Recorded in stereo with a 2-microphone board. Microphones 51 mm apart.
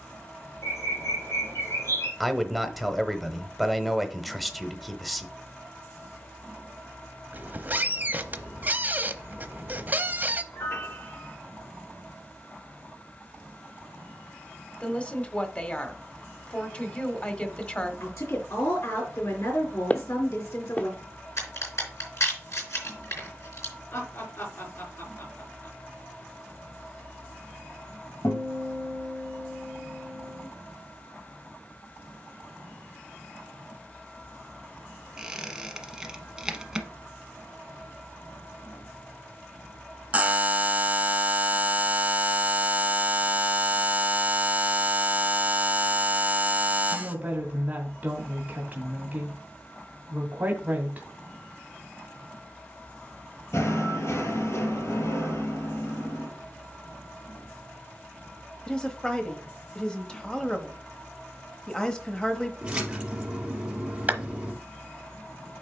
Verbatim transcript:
I would not tell everybody, but I know I can trust you to keep a secret. Then listen to what they are. For to you I give the charge. I took it all out through another hole some distance away. Better than that, don't we, Captain Maggie? You were quite right. It is a Friday. It is intolerable. The eyes can hardly...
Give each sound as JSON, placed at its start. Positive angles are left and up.
{"t": 0.6, "sound": "a bird", "side_deg": 80, "distance_m": 4.0}
{"t": 2.2, "sound": "a man speaking", "side_deg": 0, "distance_m": 1.0}
{"t": 7.3, "sound": "a squeak", "side_deg": -35, "distance_m": 0.7}
{"t": 10.5, "sound": "a piano", "side_deg": 60, "distance_m": 2.0}
{"t": 14.8, "sound": "a woman speaking", "side_deg": 25, "distance_m": 1.2}
{"t": 18.0, "sound": "a woman speaking", "side_deg": 70, "distance_m": 4.5}
{"t": 19.9, "sound": "footsteps", "side_deg": 30, "distance_m": 0.6}
{"t": 21.4, "sound": "a crack", "side_deg": 75, "distance_m": 5.5}
{"t": 23.9, "sound": "laughter", "side_deg": 70, "distance_m": 4.5}
{"t": 28.2, "sound": "a guitar", "side_deg": 85, "distance_m": 5.5}
{"t": 35.2, "sound": "a squeak", "side_deg": -10, "distance_m": 1.1}
{"t": 40.1, "sound": "a buzzer", "side_deg": -30, "distance_m": 0.9}
{"t": 46.9, "sound": "a woman speaking", "side_deg": -30, "distance_m": 2.0}
{"t": 53.5, "sound": "knocking", "side_deg": 65, "distance_m": 4.5}
{"t": 58.7, "sound": "a woman speaking", "side_deg": 15, "distance_m": 1.0}
{"t": 62.6, "sound": "a splash", "side_deg": -20, "distance_m": 2.5}
{"t": 64.1, "sound": "a clap", "side_deg": -35, "distance_m": 1.1}